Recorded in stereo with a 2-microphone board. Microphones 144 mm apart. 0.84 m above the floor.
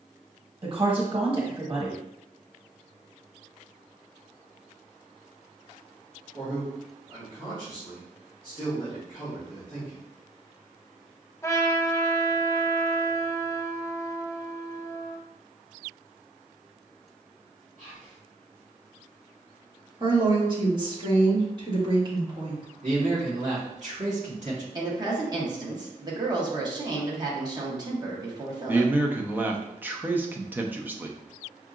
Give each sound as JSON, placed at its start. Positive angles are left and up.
{"t": 0.6, "sound": "a woman speaking", "side_deg": -40, "distance_m": 1.3}
{"t": 6.3, "sound": "a man speaking", "side_deg": -40, "distance_m": 2.5}
{"t": 11.4, "sound": "a trumpet", "side_deg": 20, "distance_m": 0.6}
{"t": 17.8, "sound": "whispering", "side_deg": -60, "distance_m": 1.5}
{"t": 20.0, "sound": "a woman speaking", "side_deg": -35, "distance_m": 1.7}
{"t": 22.8, "sound": "a man speaking", "side_deg": -55, "distance_m": 1.9}
{"t": 24.8, "sound": "a woman speaking", "side_deg": -30, "distance_m": 1.1}
{"t": 28.7, "sound": "a man speaking", "side_deg": -15, "distance_m": 0.7}